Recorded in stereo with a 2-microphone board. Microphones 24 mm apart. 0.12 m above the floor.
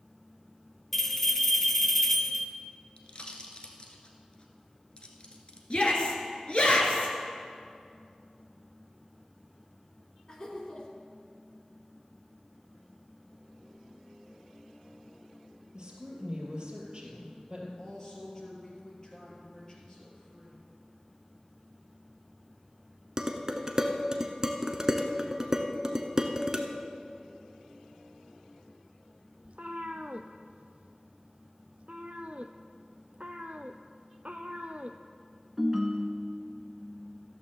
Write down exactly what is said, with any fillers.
Yes! Yes! The scrutiny was searching, but all soldier briefly tried merchants so free.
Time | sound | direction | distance
0.9 | a bell | 15° left (ahead or behind) | 0.8 m
3.0 | a pop | 40° left (ahead or behind) | 1.2 m
5.7 | a shout | 45° left (ahead or behind) | 2 m
10.3 | laughter | 35° left (ahead or behind) | 1.8 m
15.7 | a woman speaking | 35° right (ahead or behind) | 3 m
17.8 | a man speaking | 30° left (ahead or behind) | 3 m
23.2 | dishes clattering | 25° right (ahead or behind) | 0.8 m
29.4 | a cat meowing | 60° right (ahead or behind) | 0.6 m
35.6 | a ringtone | 20° right (ahead or behind) | 0.7 m